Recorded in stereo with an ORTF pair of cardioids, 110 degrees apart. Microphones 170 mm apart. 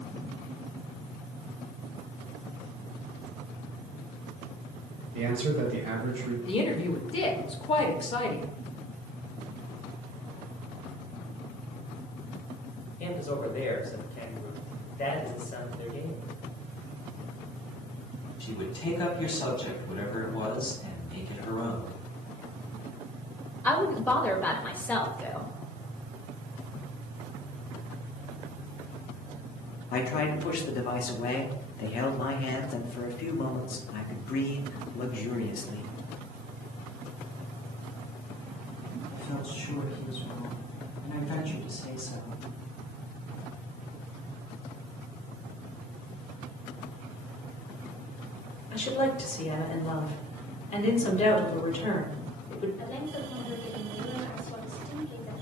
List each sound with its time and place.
5.1 s a man speaking: 60° right, 0.7 m
6.5 s a woman speaking: 35° left, 0.6 m
13.0 s a man speaking: 50° left, 0.9 m
18.4 s a man speaking: 30° left, 0.8 m
23.6 s a woman speaking: 10° left, 0.5 m
29.9 s a man speaking: 70° left, 0.6 m
39.1 s a woman speaking: 40° left, 1.0 m
48.7 s a woman speaking: 40° left, 0.8 m
52.8 s a woman speaking: 50° left, 0.8 m